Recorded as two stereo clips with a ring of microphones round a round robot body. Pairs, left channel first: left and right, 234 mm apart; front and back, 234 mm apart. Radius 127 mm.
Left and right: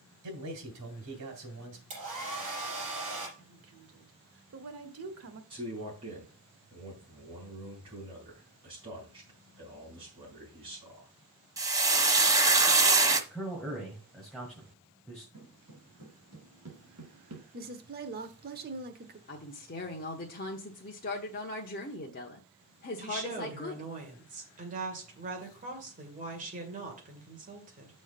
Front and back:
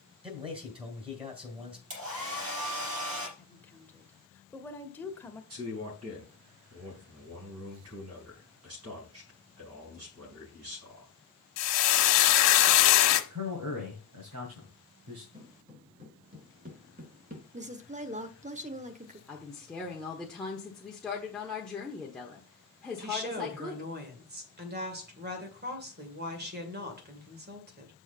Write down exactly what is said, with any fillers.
Tim Lacey told me he got some once. But when I do come up... So he walked in and went from one room to another, astonished at all the splendor he saw. Colonel Urey, a Scotchman, who's... Missus Blaylock, blushing like a... I've been staring all the time since we started on our journey, Adela. As he hard as I could. Her annoyance and asked rather crossly why she had not been consulted.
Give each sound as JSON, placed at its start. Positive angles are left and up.
{"t": 0.2, "sound": "a man speaking", "azimuth_deg": -115, "distance_m": 3.0}
{"t": 1.9, "sound": "a hair dryer", "azimuth_deg": -155, "distance_m": 5.0}
{"t": 3.4, "sound": "a woman speaking", "azimuth_deg": -80, "distance_m": 1.4}
{"t": 5.5, "sound": "a man speaking", "azimuth_deg": -160, "distance_m": 4.5}
{"t": 11.6, "sound": "frying", "azimuth_deg": -15, "distance_m": 1.2}
{"t": 13.3, "sound": "a man speaking", "azimuth_deg": 180, "distance_m": 2.0}
{"t": 15.3, "sound": "footsteps", "azimuth_deg": -125, "distance_m": 4.0}
{"t": 17.5, "sound": "a woman speaking", "azimuth_deg": -130, "distance_m": 1.0}
{"t": 19.3, "sound": "a woman speaking", "azimuth_deg": 85, "distance_m": 1.1}
{"t": 23.0, "sound": "a woman speaking", "azimuth_deg": -145, "distance_m": 2.0}